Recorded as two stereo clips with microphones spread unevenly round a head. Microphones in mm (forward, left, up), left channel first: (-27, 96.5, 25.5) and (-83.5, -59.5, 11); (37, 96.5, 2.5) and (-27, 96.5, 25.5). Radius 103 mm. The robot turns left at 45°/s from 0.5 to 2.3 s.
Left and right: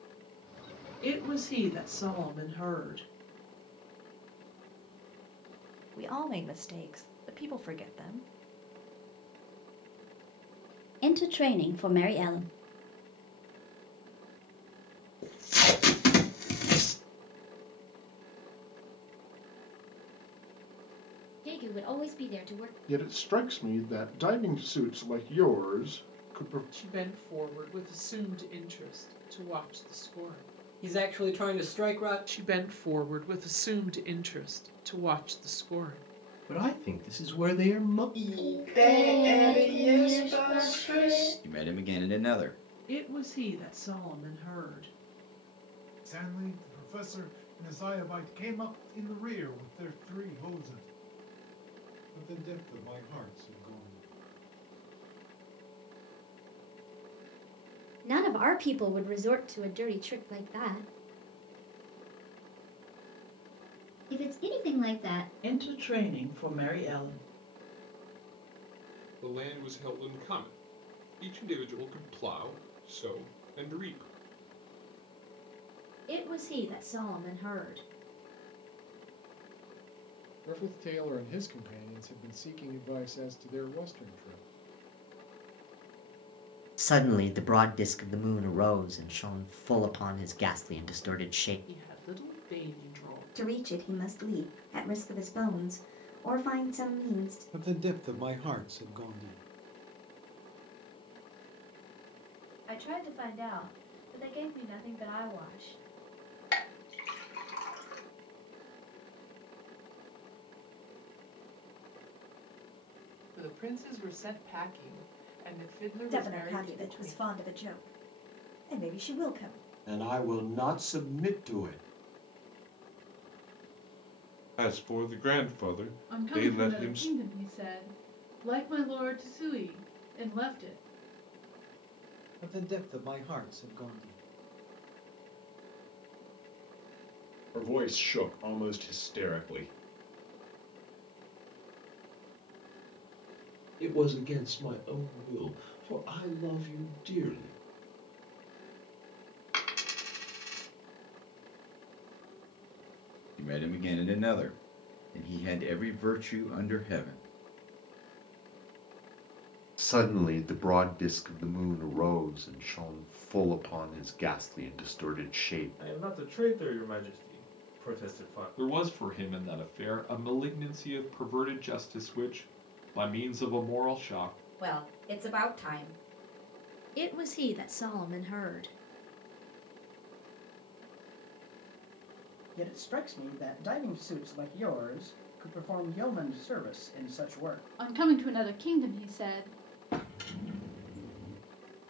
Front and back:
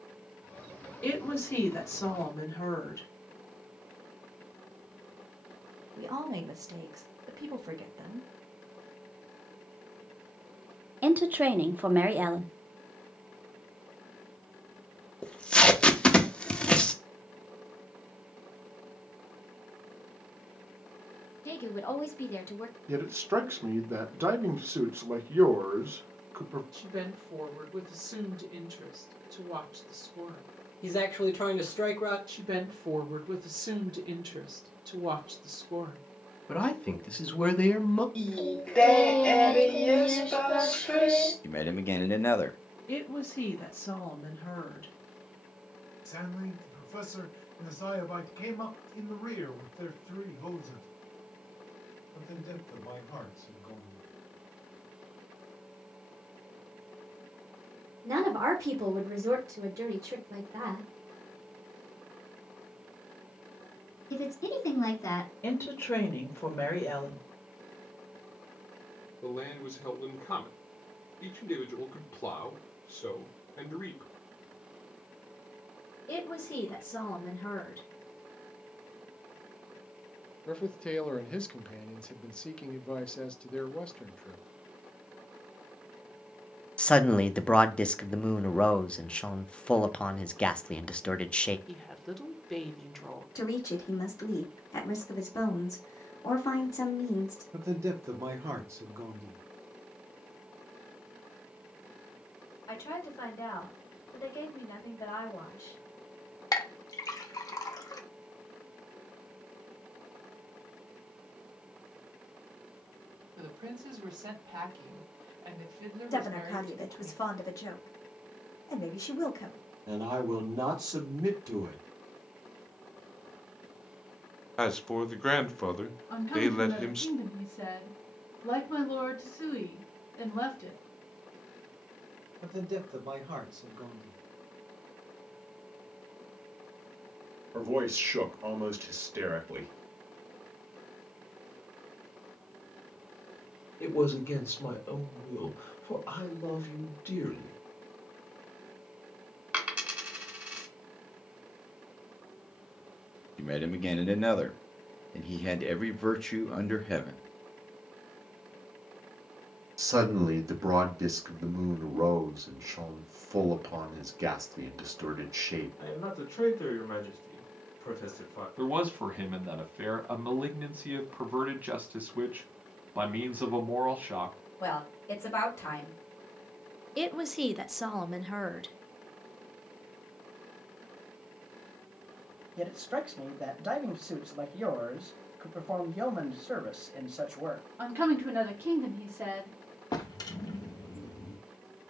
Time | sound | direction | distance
1.0 | a woman speaking | 60° left | 1.7 m
6.0 | a woman speaking | 170° left | 0.8 m
11.0 | a woman speaking | 110° left | 0.7 m
15.2 | tape being pulled | 85° left | 0.7 m
21.4 | a woman speaking | 10° left | 0.8 m
22.9 | a man speaking | 125° left | 0.9 m
26.7 | a woman speaking | 155° right | 1.0 m
30.8 | a man speaking | 25° right | 1.4 m
32.3 | a woman speaking | 130° right | 0.5 m
36.5 | a man speaking | 35° left | 0.6 m
38.1 | singing | 45° left | 1.0 m
41.4 | a man speaking | 50° left | 0.5 m
42.9 | a woman speaking | 25° left | 0.8 m
46.0 | a man speaking | 15° right | 1.7 m
52.1 | a man speaking | 10° left | 1.7 m
58.0 | a woman speaking | 120° right | 0.6 m
64.1 | a woman speaking | 30° left | 1.7 m
65.4 | a woman speaking | 30° left | 1.2 m
69.2 | a man speaking | 55° right | 0.6 m
76.1 | a woman speaking | 30° right | 1.1 m
80.5 | a man speaking | 45° left | 0.6 m
86.8 | a man speaking | 70° left | 0.6 m
91.7 | a woman speaking | 80° left | 0.8 m
93.3 | a woman speaking | 5° right | 1.4 m
97.5 | a man speaking | 120° right | 0.6 m
102.7 | a woman speaking | 15° right | 1.7 m
106.5 | a clink | 30° left | 0.7 m
113.4 | a woman speaking | 175° left | 1.4 m
116.1 | a woman speaking | 5° left | 1.1 m
119.9 | a man speaking | 160° left | 1.4 m
124.6 | a man speaking | 50° left | 0.6 m
126.1 | a woman speaking | 30° right | 1.8 m
132.4 | a man speaking | 170° right | 1.3 m
137.5 | a man speaking | 130° left | 1.2 m
143.8 | a man speaking | 15° left | 1.5 m
149.5 | a dropped coin | 140° left | 1.4 m
153.4 | a man speaking | 85° left | 0.6 m
159.8 | a man speaking | 150° left | 1.0 m
165.8 | a man speaking | 5° right | 1.8 m
168.6 | a man speaking | 105° left | 1.2 m
174.6 | a woman speaking | 15° right | 1.6 m
177.0 | a woman speaking | 75° left | 0.6 m
182.6 | a man speaking | 105° left | 1.1 m
187.8 | a woman speaking | 115° right | 0.7 m
189.9 | a drawer | 20° left | 0.6 m